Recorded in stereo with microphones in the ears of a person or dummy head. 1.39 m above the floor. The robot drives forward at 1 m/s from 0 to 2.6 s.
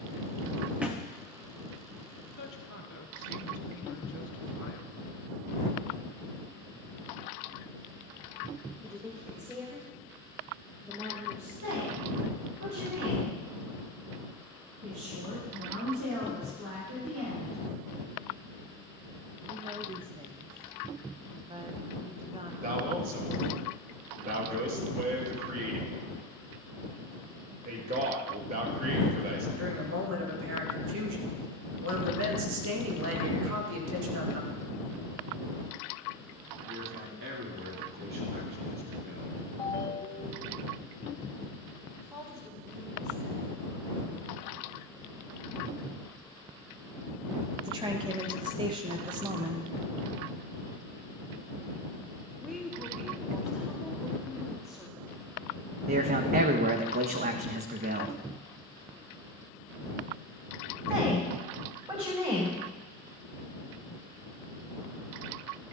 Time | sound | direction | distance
0.8 | a thud | 5° right (ahead or behind) | 0.8 m
2.4 | a man speaking | 50° left (ahead or behind) | 1.1 m
8.8 | a woman speaking | 10° right (ahead or behind) | 2.5 m
11.6 | a woman speaking | 75° right (ahead or behind) | 4.5 m
14.8 | a woman speaking | 70° right (ahead or behind) | 6.5 m
19.5 | a woman speaking | 25° right (ahead or behind) | 1.3 m
22.6 | a man speaking | 35° right (ahead or behind) | 2.5 m
29.6 | a woman speaking | 80° right | 2.5 m
36.6 | a man speaking | 55° right (ahead or behind) | 2.5 m
39.6 | a ringtone | 20° left (ahead or behind) | 1.6 m
42.0 | a woman speaking | 15° right (ahead or behind) | 4 m
47.6 | a woman speaking | 20° right (ahead or behind) | 1.6 m
52.4 | a woman speaking | centre (ahead or behind) | 2.5 m
55.9 | a man speaking | 40° right (ahead or behind) | 1.2 m
60.9 | a woman speaking | 25° right (ahead or behind) | 7 m